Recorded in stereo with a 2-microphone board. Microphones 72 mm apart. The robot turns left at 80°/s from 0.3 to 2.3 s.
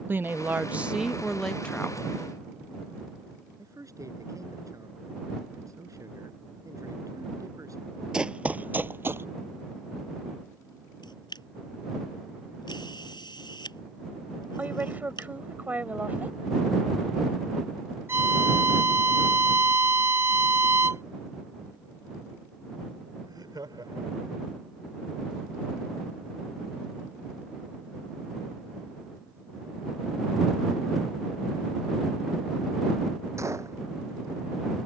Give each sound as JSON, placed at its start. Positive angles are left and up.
{"t": 0.1, "sound": "a woman speaking", "side_deg": -30}
{"t": 3.6, "sound": "a man speaking", "side_deg": -50}
{"t": 8.1, "sound": "running footsteps", "side_deg": -10}
{"t": 11.0, "sound": "a camera shutter", "side_deg": 80}
{"t": 14.6, "sound": "a woman speaking", "side_deg": -25}
{"t": 18.1, "sound": "a violin", "side_deg": -35}
{"t": 23.3, "sound": "laughter", "side_deg": -70}
{"t": 33.4, "sound": "a gunshot", "side_deg": -45}